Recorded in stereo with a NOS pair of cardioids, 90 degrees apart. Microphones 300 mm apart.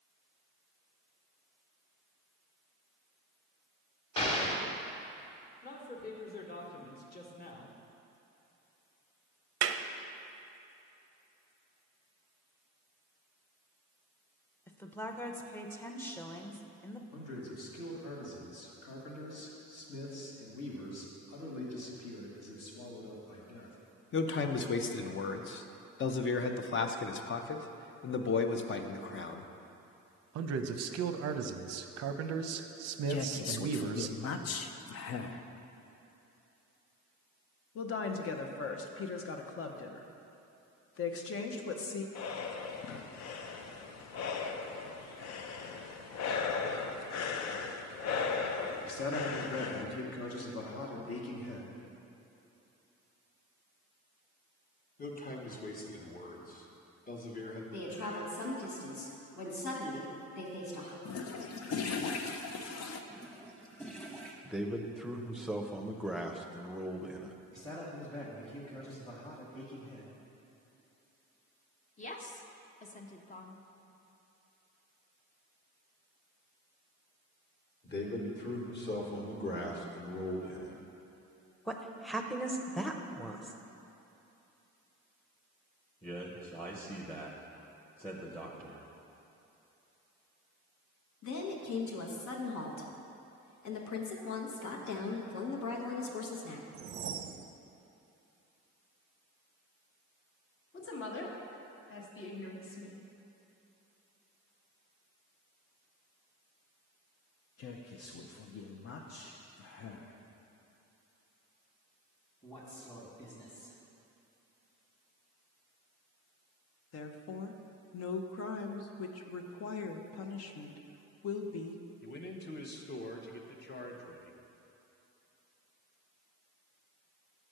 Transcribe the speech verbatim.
Not for papers or documents just now. If the blackguards pay ten shillings in the... Hundreds of skilled artisans, carpenters, smiths, and weavers utterly disappeared as if swallowed up by death. No time was wasted in words. Elzevir had the flask in his pocket, and the boy was biting the crown. Hundreds of skilled artisans, carpenters, smiths, yes, and weavers... much. We'll dine together first. Peter's got a club dinner. They exchanged what seemed... Sat up in his bed and became conscious of a hot and aching head. No time was wasted in words. Elzevir had... They had traveled some distance when suddenly they faced a... David threw himself on the grass and rolled in it. He sat up in his bed and became conscious of a hot and aching head. Yes, assented Thom. David threw himself on the grass and rolled in it. What happiness that was! Yes, I see that, said the doctor. Then it came to a sudden halt, and the prince at once got down and flung the bridle on his horse's neck. What's a mother? asked the ignorant smith. Jerkis would forgive much for her. What sort of business? Therefore, no crimes which require punishment will be. He went into his store to get the charge ready.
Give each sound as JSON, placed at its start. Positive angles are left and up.
{"t": 4.2, "sound": "an explosion", "azimuth_deg": 15, "distance_m": 1.3}
{"t": 5.6, "sound": "a man speaking", "azimuth_deg": 30, "distance_m": 1.2}
{"t": 9.6, "sound": "a clap", "azimuth_deg": -55, "distance_m": 0.5}
{"t": 14.7, "sound": "a woman speaking", "azimuth_deg": 5, "distance_m": 0.7}
{"t": 17.1, "sound": "a man speaking", "azimuth_deg": 55, "distance_m": 1.5}
{"t": 24.1, "sound": "a man speaking", "azimuth_deg": 40, "distance_m": 0.6}
{"t": 30.4, "sound": "a man speaking", "azimuth_deg": -60, "distance_m": 0.6}
{"t": 33.1, "sound": "a man speaking", "azimuth_deg": 55, "distance_m": 0.6}
{"t": 37.8, "sound": "a woman speaking", "azimuth_deg": 50, "distance_m": 0.7}
{"t": 42.1, "sound": "breathing", "azimuth_deg": 60, "distance_m": 0.5}
{"t": 48.9, "sound": "a man speaking", "azimuth_deg": 55, "distance_m": 1.2}
{"t": 55.0, "sound": "a man speaking", "azimuth_deg": 30, "distance_m": 1.1}
{"t": 57.7, "sound": "a woman speaking", "azimuth_deg": 70, "distance_m": 1.8}
{"t": 61.0, "sound": "a toilet flushing", "azimuth_deg": 55, "distance_m": 0.6}
{"t": 63.1, "sound": "a toilet flushing", "azimuth_deg": 5, "distance_m": 1.0}
{"t": 64.4, "sound": "a man speaking", "azimuth_deg": -5, "distance_m": 0.6}
{"t": 67.5, "sound": "a man speaking", "azimuth_deg": 10, "distance_m": 1.1}
{"t": 72.0, "sound": "a woman speaking", "azimuth_deg": 25, "distance_m": 0.6}
{"t": 77.8, "sound": "a man speaking", "azimuth_deg": 35, "distance_m": 1.3}
{"t": 81.7, "sound": "a woman speaking", "azimuth_deg": 0, "distance_m": 0.7}
{"t": 86.0, "sound": "a man speaking", "azimuth_deg": 5, "distance_m": 0.8}
{"t": 91.2, "sound": "a woman speaking", "azimuth_deg": 70, "distance_m": 1.0}
{"t": 96.7, "sound": "a whoosh", "azimuth_deg": -65, "distance_m": 0.6}
{"t": 100.7, "sound": "a woman speaking", "azimuth_deg": 45, "distance_m": 1.1}
{"t": 107.6, "sound": "a man speaking", "azimuth_deg": 50, "distance_m": 0.6}
{"t": 112.4, "sound": "a man speaking", "azimuth_deg": 10, "distance_m": 1.2}
{"t": 116.9, "sound": "a woman speaking", "azimuth_deg": 55, "distance_m": 0.7}
{"t": 122.0, "sound": "a man speaking", "azimuth_deg": 35, "distance_m": 0.8}